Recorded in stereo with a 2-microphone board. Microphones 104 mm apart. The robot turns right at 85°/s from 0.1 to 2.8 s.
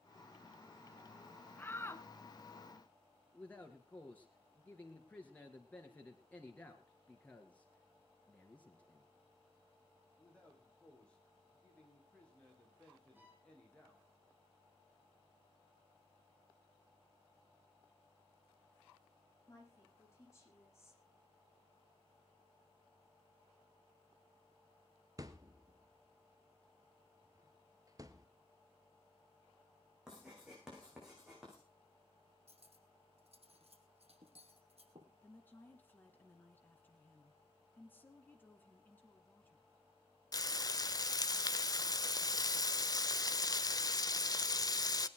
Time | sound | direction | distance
1.6 | a shout | 20° left (ahead or behind) | 1.1 m
3.3 | a man speaking | 15° left (ahead or behind) | 1.9 m
10.2 | a man speaking | 10° left (ahead or behind) | 6 m
13.1 | a violin | 20° right (ahead or behind) | 5.5 m
19.5 | a woman speaking | 25° left (ahead or behind) | 7.5 m
25.2 | a thud | 35° right (ahead or behind) | 1.2 m
30.1 | writing | 5° right (ahead or behind) | 9 m
32.5 | cutlery clinking | 75° right (ahead or behind) | 3.5 m
35.2 | a woman speaking | 20° left (ahead or behind) | 1.7 m
40.3 | frying | 35° left (ahead or behind) | 0.7 m